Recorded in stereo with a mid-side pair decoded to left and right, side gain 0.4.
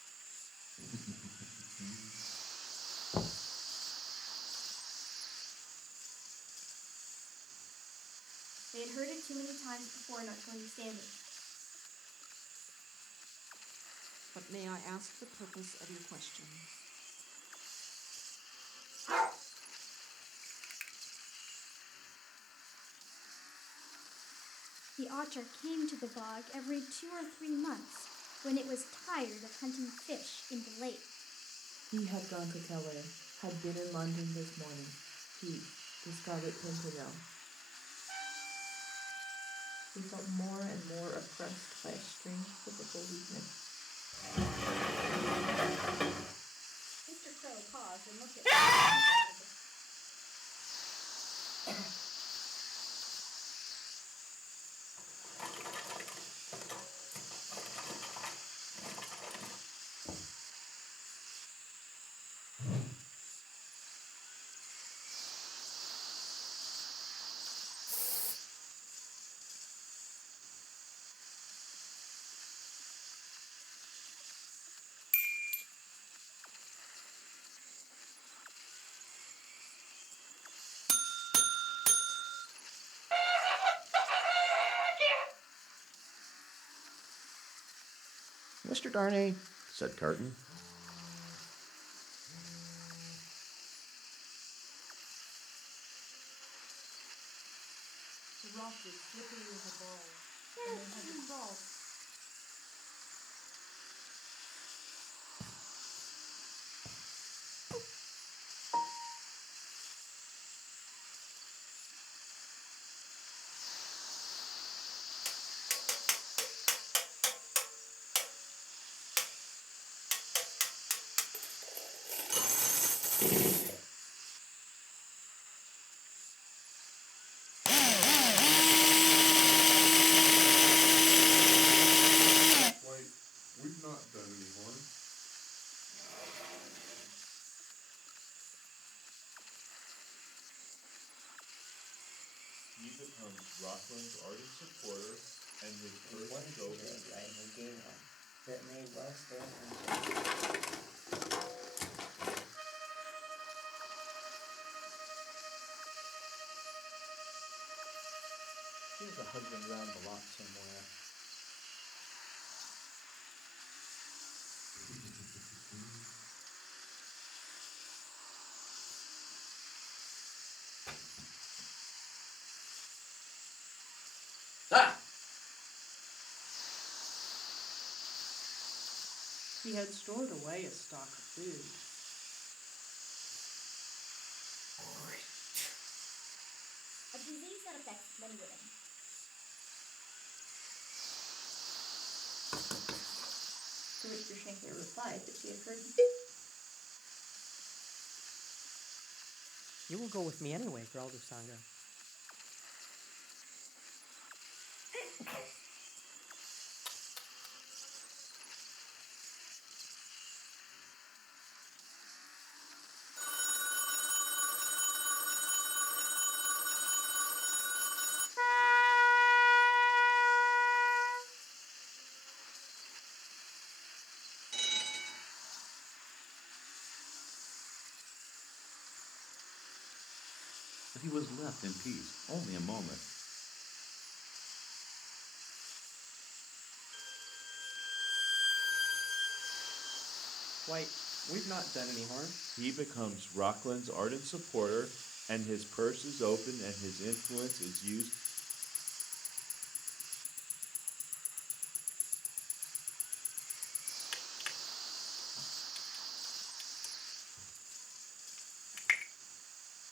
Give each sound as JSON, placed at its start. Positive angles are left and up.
{"t": 0.8, "sound": "laughter", "azimuth_deg": -5, "distance_m": 1.0}
{"t": 3.1, "sound": "knocking", "azimuth_deg": 40, "distance_m": 0.5}
{"t": 8.7, "sound": "a woman speaking", "azimuth_deg": -60, "distance_m": 2.5}
{"t": 14.3, "sound": "a woman speaking", "azimuth_deg": -65, "distance_m": 1.0}
{"t": 19.1, "sound": "a dog barking", "azimuth_deg": -55, "distance_m": 4.0}
{"t": 20.4, "sound": "a rattle", "azimuth_deg": -5, "distance_m": 1.5}
{"t": 25.0, "sound": "a woman speaking", "azimuth_deg": 20, "distance_m": 1.8}
{"t": 31.9, "sound": "a woman speaking", "azimuth_deg": -70, "distance_m": 1.4}
{"t": 38.1, "sound": "a trumpet", "azimuth_deg": -65, "distance_m": 4.5}
{"t": 40.0, "sound": "a woman speaking", "azimuth_deg": 15, "distance_m": 3.0}
{"t": 44.1, "sound": "a sliding door", "azimuth_deg": -5, "distance_m": 2.0}
{"t": 47.1, "sound": "a woman speaking", "azimuth_deg": -50, "distance_m": 5.5}
{"t": 48.5, "sound": "a scream", "azimuth_deg": 0, "distance_m": 4.0}
{"t": 51.7, "sound": "a cough", "azimuth_deg": -35, "distance_m": 3.0}
{"t": 55.0, "sound": "a drawer", "azimuth_deg": 5, "distance_m": 3.0}
{"t": 60.0, "sound": "knocking", "azimuth_deg": 35, "distance_m": 1.7}
{"t": 62.6, "sound": "a whoosh", "azimuth_deg": 35, "distance_m": 2.0}
{"t": 67.9, "sound": "a hiss", "azimuth_deg": -5, "distance_m": 1.7}
{"t": 75.1, "sound": "a chime", "azimuth_deg": 5, "distance_m": 0.8}
{"t": 80.9, "sound": "a buzzer", "azimuth_deg": -65, "distance_m": 0.9}
{"t": 83.1, "sound": "a scream", "azimuth_deg": -35, "distance_m": 3.5}
{"t": 88.6, "sound": "a man speaking", "azimuth_deg": -25, "distance_m": 0.8}
{"t": 90.5, "sound": "a phone buzzing", "azimuth_deg": 15, "distance_m": 1.9}
{"t": 98.4, "sound": "a woman speaking", "azimuth_deg": -5, "distance_m": 2.0}
{"t": 100.6, "sound": "a child speaking", "azimuth_deg": -30, "distance_m": 0.9}
{"t": 105.4, "sound": "a pop", "azimuth_deg": -40, "distance_m": 0.9}
{"t": 108.7, "sound": "a piano", "azimuth_deg": 5, "distance_m": 0.8}
{"t": 115.2, "sound": "tapping", "azimuth_deg": -15, "distance_m": 2.0}
{"t": 121.3, "sound": "a dropped coin", "azimuth_deg": -30, "distance_m": 1.8}
{"t": 123.2, "sound": "a gunshot", "azimuth_deg": 20, "distance_m": 2.0}
{"t": 127.7, "sound": "a drill", "azimuth_deg": 25, "distance_m": 0.6}
{"t": 132.8, "sound": "a man speaking", "azimuth_deg": -60, "distance_m": 5.5}
{"t": 135.9, "sound": "a sliding door", "azimuth_deg": -70, "distance_m": 4.5}
{"t": 142.8, "sound": "a man speaking", "azimuth_deg": -25, "distance_m": 4.5}
{"t": 146.0, "sound": "a man speaking", "azimuth_deg": -15, "distance_m": 4.5}
{"t": 149.4, "sound": "a drawer", "azimuth_deg": 30, "distance_m": 1.5}
{"t": 152.5, "sound": "a violin", "azimuth_deg": -60, "distance_m": 1.1}
{"t": 158.9, "sound": "a man speaking", "azimuth_deg": 70, "distance_m": 1.3}
{"t": 164.8, "sound": "laughter", "azimuth_deg": 40, "distance_m": 3.0}
{"t": 170.9, "sound": "a splash", "azimuth_deg": -10, "distance_m": 4.5}
{"t": 174.7, "sound": "a shout", "azimuth_deg": 45, "distance_m": 2.5}
{"t": 179.6, "sound": "a woman speaking", "azimuth_deg": -25, "distance_m": 2.5}
{"t": 184.8, "sound": "throat clearing", "azimuth_deg": -50, "distance_m": 4.0}
{"t": 187.1, "sound": "a woman speaking", "azimuth_deg": 25, "distance_m": 3.0}
{"t": 192.5, "sound": "writing", "azimuth_deg": 0, "distance_m": 4.0}
{"t": 194.0, "sound": "a woman speaking", "azimuth_deg": -50, "distance_m": 3.0}
{"t": 196.0, "sound": "a cowbell", "azimuth_deg": -20, "distance_m": 0.9}
{"t": 199.9, "sound": "a man speaking", "azimuth_deg": 0, "distance_m": 0.6}
{"t": 204.9, "sound": "a sneeze", "azimuth_deg": 20, "distance_m": 1.4}
{"t": 206.8, "sound": "a splash", "azimuth_deg": 25, "distance_m": 2.0}
{"t": 213.2, "sound": "a phone ringing", "azimuth_deg": 0, "distance_m": 1.4}
{"t": 218.4, "sound": "a trumpet", "azimuth_deg": 20, "distance_m": 1.3}
{"t": 224.5, "sound": "a bell", "azimuth_deg": -40, "distance_m": 1.0}
{"t": 230.9, "sound": "a man speaking", "azimuth_deg": 65, "distance_m": 0.9}
{"t": 236.9, "sound": "a violin", "azimuth_deg": 15, "distance_m": 2.0}
{"t": 240.7, "sound": "a man speaking", "azimuth_deg": -60, "distance_m": 1.2}
{"t": 242.6, "sound": "a man speaking", "azimuth_deg": -60, "distance_m": 0.9}
{"t": 247.1, "sound": "ticking", "azimuth_deg": 65, "distance_m": 2.5}
{"t": 254.1, "sound": "crushing", "azimuth_deg": 35, "distance_m": 2.0}